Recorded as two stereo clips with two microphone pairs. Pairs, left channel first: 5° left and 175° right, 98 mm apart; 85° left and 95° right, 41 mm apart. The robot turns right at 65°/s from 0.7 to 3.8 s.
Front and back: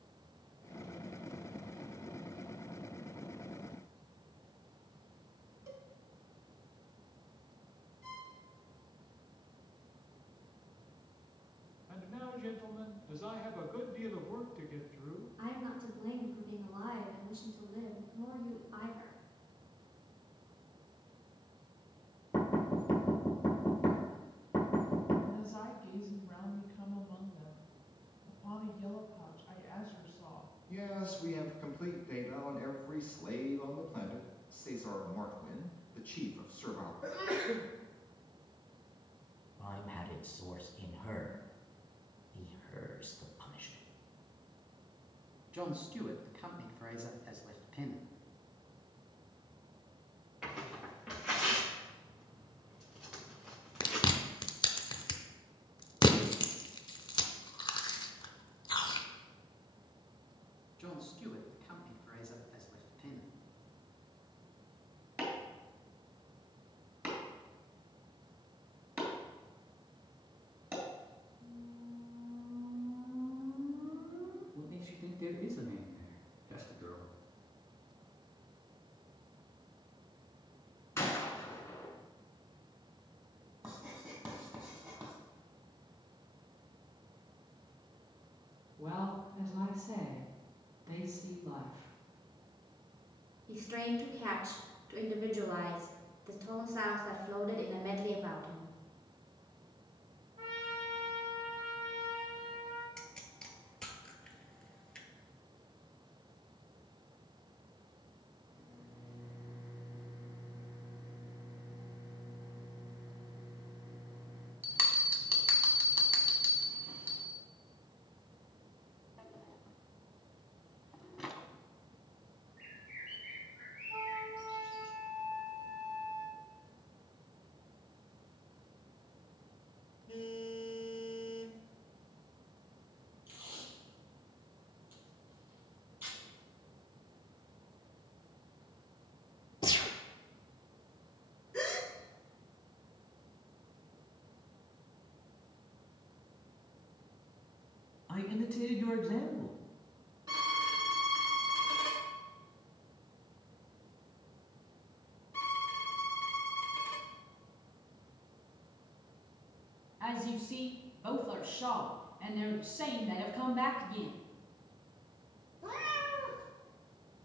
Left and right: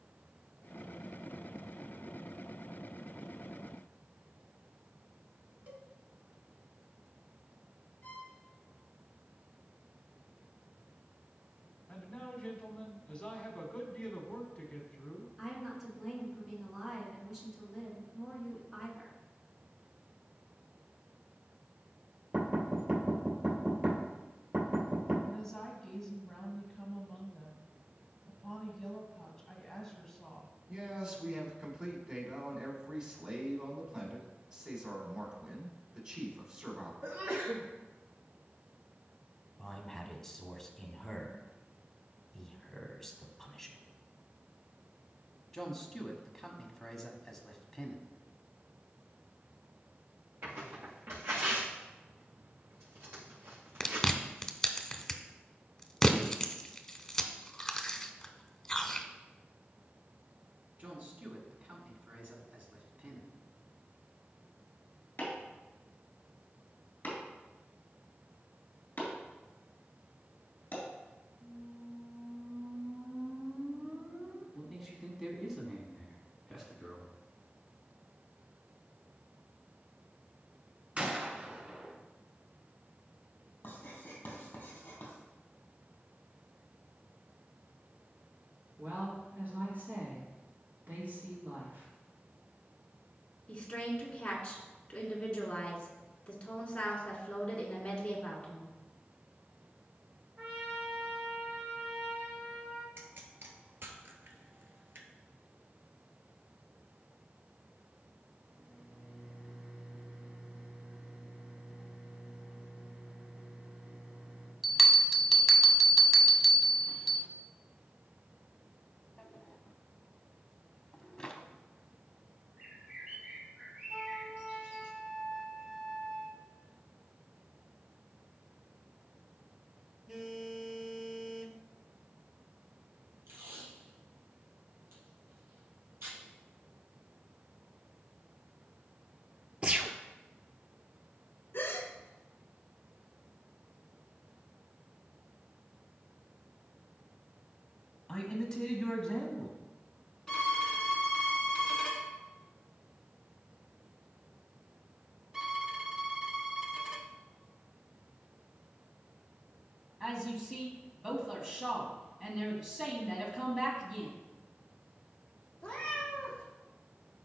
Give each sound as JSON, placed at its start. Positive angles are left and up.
{"t": 5.7, "sound": "a cowbell", "azimuth_deg": -125, "distance_m": 0.8}
{"t": 8.0, "sound": "a violin", "azimuth_deg": 130, "distance_m": 3.0}
{"t": 11.9, "sound": "a man speaking", "azimuth_deg": 120, "distance_m": 1.2}
{"t": 15.4, "sound": "a woman speaking", "azimuth_deg": 180, "distance_m": 2.5}
{"t": 22.3, "sound": "knocking", "azimuth_deg": -55, "distance_m": 2.0}
{"t": 25.3, "sound": "a woman speaking", "azimuth_deg": 30, "distance_m": 1.4}
{"t": 30.7, "sound": "a man speaking", "azimuth_deg": -50, "distance_m": 1.6}
{"t": 37.0, "sound": "a sneeze", "azimuth_deg": -100, "distance_m": 2.5}
{"t": 39.6, "sound": "a man speaking", "azimuth_deg": 25, "distance_m": 1.0}
{"t": 45.5, "sound": "a man speaking", "azimuth_deg": 155, "distance_m": 1.0}
{"t": 50.4, "sound": "tearing paper", "azimuth_deg": -90, "distance_m": 3.0}
{"t": 53.8, "sound": "chewing", "azimuth_deg": 10, "distance_m": 0.7}
{"t": 60.8, "sound": "a man speaking", "azimuth_deg": -75, "distance_m": 1.9}
{"t": 65.2, "sound": "chopping", "azimuth_deg": 120, "distance_m": 2.5}
{"t": 71.4, "sound": "a squeak", "azimuth_deg": -140, "distance_m": 0.9}
{"t": 74.5, "sound": "a man speaking", "azimuth_deg": -170, "distance_m": 1.8}
{"t": 81.0, "sound": "a gunshot", "azimuth_deg": -50, "distance_m": 1.4}
{"t": 83.6, "sound": "writing", "azimuth_deg": 120, "distance_m": 2.5}
{"t": 88.8, "sound": "a woman speaking", "azimuth_deg": -125, "distance_m": 3.0}
{"t": 93.5, "sound": "a woman speaking", "azimuth_deg": 140, "distance_m": 2.0}
{"t": 100.4, "sound": "a trumpet", "azimuth_deg": -160, "distance_m": 2.5}
{"t": 103.0, "sound": "a pop", "azimuth_deg": -75, "distance_m": 1.2}
{"t": 108.5, "sound": "a microwave", "azimuth_deg": -160, "distance_m": 1.3}
{"t": 114.6, "sound": "a bell", "azimuth_deg": -175, "distance_m": 1.1}
{"t": 119.2, "sound": "a drawer", "azimuth_deg": 105, "distance_m": 0.7}
{"t": 122.6, "sound": "a bird", "azimuth_deg": -105, "distance_m": 1.9}
{"t": 123.9, "sound": "a flute", "azimuth_deg": 170, "distance_m": 0.7}
{"t": 130.1, "sound": "a phone buzzing", "azimuth_deg": -20, "distance_m": 0.8}
{"t": 133.3, "sound": "tape being pulled", "azimuth_deg": -105, "distance_m": 2.5}
{"t": 139.6, "sound": "a gunshot", "azimuth_deg": -35, "distance_m": 0.7}
{"t": 141.5, "sound": "a gasp", "azimuth_deg": 85, "distance_m": 0.8}
{"t": 148.1, "sound": "a man speaking", "azimuth_deg": 65, "distance_m": 1.5}
{"t": 150.3, "sound": "a violin", "azimuth_deg": 160, "distance_m": 2.0}
{"t": 155.3, "sound": "a violin", "azimuth_deg": -35, "distance_m": 0.9}
{"t": 160.0, "sound": "a woman speaking", "azimuth_deg": -140, "distance_m": 1.5}
{"t": 165.6, "sound": "a cat meowing", "azimuth_deg": 150, "distance_m": 2.0}